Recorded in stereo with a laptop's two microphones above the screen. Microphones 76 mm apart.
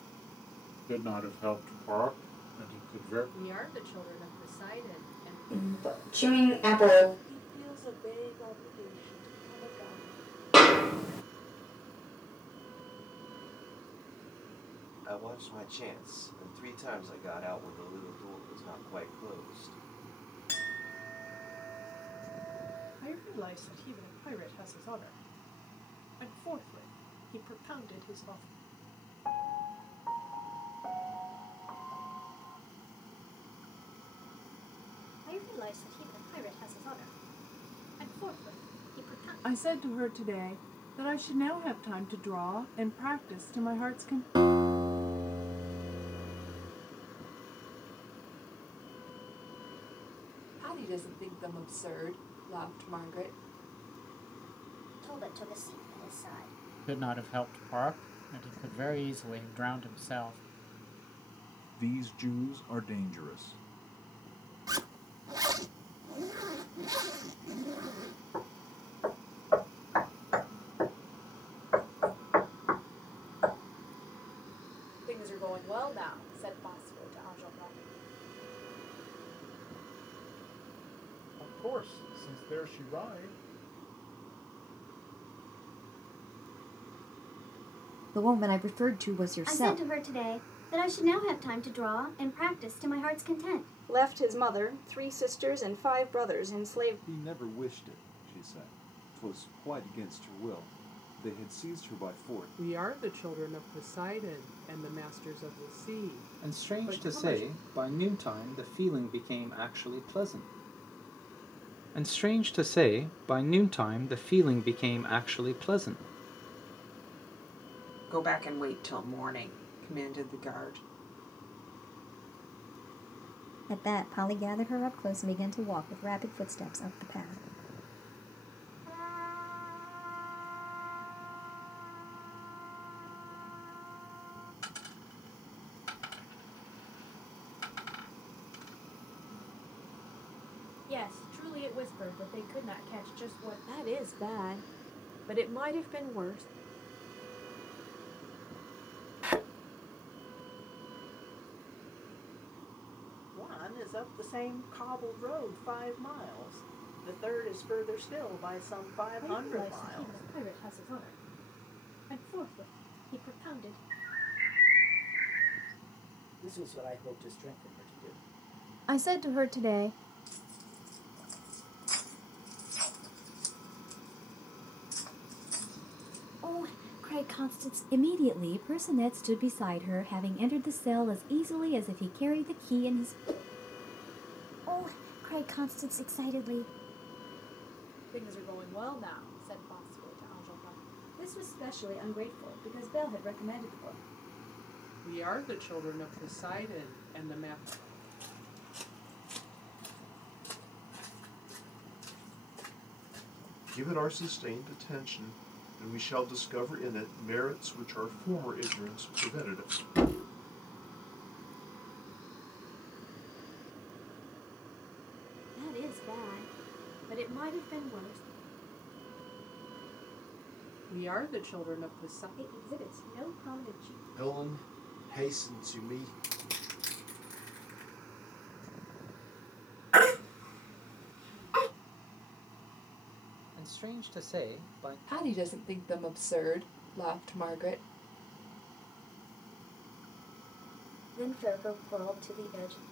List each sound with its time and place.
0.9 s a man speaking: 50° left (ahead or behind), 2.5 m; by 3.2 s 25° left (ahead or behind), 1.9 m
3.3 s a woman speaking: 65° left (ahead or behind), 2.5 m
5.5 s chewing: 30° left (ahead or behind), 1.6 m
7.3 s a woman speaking: 45° left (ahead or behind), 3 m
10.5 s a snare drum: centre (ahead or behind), 0.7 m
15.0 s a man speaking: 20° left (ahead or behind), 2.5 m
20.5 s a clink: 30° left (ahead or behind), 1.4 m
23.0 s a woman speaking: 60° left (ahead or behind), 1.5 m
29.2 s a piano: 10° left (ahead or behind), 0.8 m
35.3 s a woman speaking: 60° left (ahead or behind), 2 m
39.4 s a woman speaking: 30° left (ahead or behind), 1.3 m
44.4 s a guitar: 70° right (ahead or behind), 1.0 m
50.6 s a woman speaking: 40° left (ahead or behind), 3.5 m
55.0 s a woman speaking: 50° left (ahead or behind), 3.5 m
56.9 s a man speaking: 20° left (ahead or behind), 0.9 m
61.8 s a man speaking: 45° left (ahead or behind), 0.7 m
64.7 s a zipper: 55° right (ahead or behind), 0.5 m
68.3 s knocking: 55° left (ahead or behind), 2.5 m
75.1 s a woman speaking: 30° left (ahead or behind), 3.5 m
81.4 s a man speaking: 55° left (ahead or behind), 4 m
88.2 s a woman speaking: 45° right (ahead or behind), 0.6 m
89.5 s a woman speaking: 15° left (ahead or behind), 3 m
93.9 s a woman speaking: 45° right (ahead or behind), 1.0 m
97.1 s a man speaking: 45° left (ahead or behind), 0.8 m
102.6 s a woman speaking: 35° right (ahead or behind), 0.6 m
106.4 s a man speaking: 45° right (ahead or behind), 0.8 m
112.0 s a man speaking: 10° left (ahead or behind), 0.5 m
118.1 s a woman speaking: 65° left (ahead or behind), 2.5 m
123.7 s a woman speaking: 40° left (ahead or behind), 0.7 m
128.8 s a trumpet: 25° left (ahead or behind), 3 m
134.6 s a dropped coin: 50° left (ahead or behind), 4 m
140.9 s a woman speaking: 25° left (ahead or behind), 3 m
143.7 s a woman speaking: 15° right (ahead or behind), 0.7 m
149.2 s a thud: 15° right (ahead or behind), 0.8 m
153.3 s a woman speaking: 25° left (ahead or behind), 2 m
159.2 s a woman speaking: 45° left (ahead or behind), 1.7 m
163.9 s a bird: 65° left (ahead or behind), 2.5 m
166.4 s a man speaking: 30° left (ahead or behind), 3 m
168.9 s a woman speaking: 55° right (ahead or behind), 0.6 m
170.3 s tearing paper: 50° left (ahead or behind), 1.4 m
176.4 s a woman speaking: 20° right (ahead or behind), 1.0 m
177.9 s a woman speaking: 25° right (ahead or behind), 0.6 m
183.3 s a whoosh: 70° left (ahead or behind), 0.6 m
184.7 s a woman speaking: 45° right (ahead or behind), 0.8 m
188.1 s a woman speaking: 55° left (ahead or behind), 1.5 m
191.2 s a woman speaking: 45° left (ahead or behind), 1.6 m
195.0 s a woman speaking: 65° left (ahead or behind), 2 m
197.7 s footsteps: 35° right (ahead or behind), 1.1 m; by 204.7 s 45° left (ahead or behind), 3.5 m
203.7 s a man speaking: 15° left (ahead or behind), 3 m
208.6 s chewing: 15° right (ahead or behind), 0.6 m
209.9 s a thud: 25° left (ahead or behind), 3.5 m
215.6 s a woman speaking: 10° right (ahead or behind), 1.5 m
220.9 s a woman speaking: 45° left (ahead or behind), 2 m
222.4 s a woman speaking: 5° left (ahead or behind), 2.5 m
224.2 s a man speaking: 55° left (ahead or behind), 3.5 m
226.2 s crushing: 60° left (ahead or behind), 2.5 m
229.9 s a baby crying: 20° left (ahead or behind), 3.5 m
233.6 s a man speaking: 65° right (ahead or behind), 0.8 m
235.1 s a woman speaking: 65° left (ahead or behind), 1.9 m
241.2 s a woman speaking: 20° left (ahead or behind), 2 m